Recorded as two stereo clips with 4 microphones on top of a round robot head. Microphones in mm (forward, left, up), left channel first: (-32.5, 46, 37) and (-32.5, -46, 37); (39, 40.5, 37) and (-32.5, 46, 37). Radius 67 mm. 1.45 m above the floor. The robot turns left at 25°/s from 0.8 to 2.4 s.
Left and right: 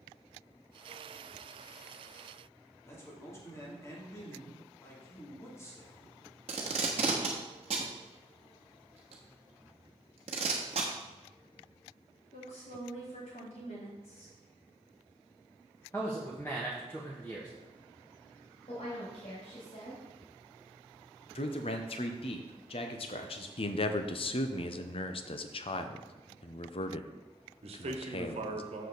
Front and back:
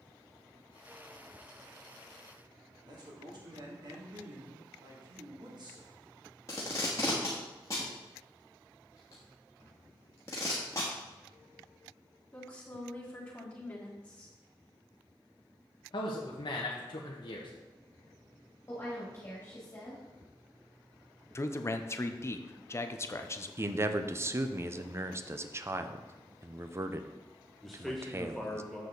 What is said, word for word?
That's what most men and women like you would say. Cook slowly for twenty minutes. How is it with man after two hundred years? Oh, I don't care, she said. Drew the rent three deep, jagged scratches. He endeavored to soothe me as a nurse does a child, and reverted to a tale.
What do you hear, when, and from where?
2.9 s a man speaking: 150° left, 3 m
6.5 s tape being pulled: 70° right, 1.1 m
12.3 s a woman speaking: 70° left, 3 m
15.9 s a man speaking: 15° left, 1.1 m
18.7 s a woman speaking: 55° left, 3 m
21.4 s a man speaking: 50° left, 0.8 m
23.6 s a man speaking: 120° left, 0.7 m
27.6 s a man speaking: 90° right, 1.2 m